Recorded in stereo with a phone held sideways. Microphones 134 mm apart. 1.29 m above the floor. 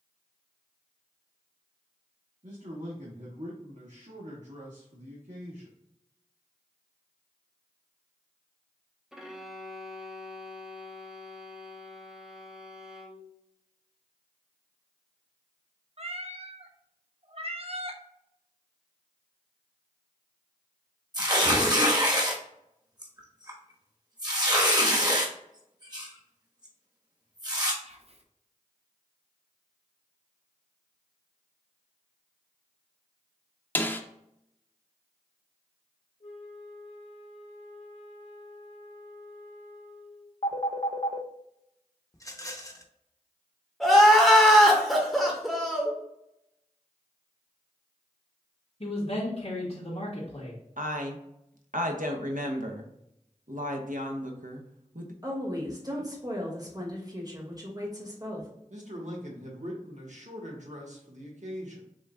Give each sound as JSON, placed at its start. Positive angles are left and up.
{"t": 2.4, "sound": "a man speaking", "side_deg": -70, "distance_m": 1.4}
{"t": 9.1, "sound": "a violin", "side_deg": -5, "distance_m": 0.9}
{"t": 16.0, "sound": "a cat meowing", "side_deg": -45, "distance_m": 0.6}
{"t": 21.1, "sound": "tearing paper", "side_deg": -30, "distance_m": 1.1}
{"t": 27.8, "sound": "whispering", "side_deg": -50, "distance_m": 1.0}
{"t": 33.8, "sound": "a snare drum", "side_deg": 15, "distance_m": 0.6}
{"t": 36.2, "sound": "a flute", "side_deg": 55, "distance_m": 1.9}
{"t": 40.4, "sound": "a phone ringing", "side_deg": 55, "distance_m": 0.6}
{"t": 42.1, "sound": "a rattle", "side_deg": 25, "distance_m": 0.7}
{"t": 43.8, "sound": "crying", "side_deg": 0, "distance_m": 1.3}
{"t": 48.8, "sound": "a man speaking", "side_deg": 50, "distance_m": 2.5}
{"t": 50.8, "sound": "a woman speaking", "side_deg": -80, "distance_m": 1.0}
{"t": 55.2, "sound": "a woman speaking", "side_deg": -30, "distance_m": 1.8}
{"t": 58.7, "sound": "a man speaking", "side_deg": -60, "distance_m": 1.4}